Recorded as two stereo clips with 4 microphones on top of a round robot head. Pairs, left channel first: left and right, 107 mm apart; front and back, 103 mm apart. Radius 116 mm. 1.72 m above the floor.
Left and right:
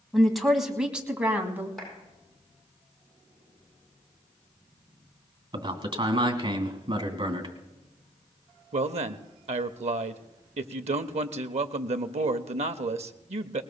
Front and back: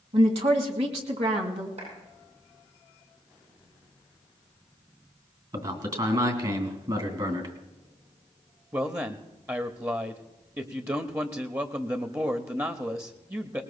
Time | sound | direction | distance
0.1 | a woman speaking | 175° left | 1.9 m
1.8 | a clap | 175° left | 9.5 m
5.5 | a man speaking | 135° right | 2.5 m
8.7 | a man speaking | 110° right | 0.6 m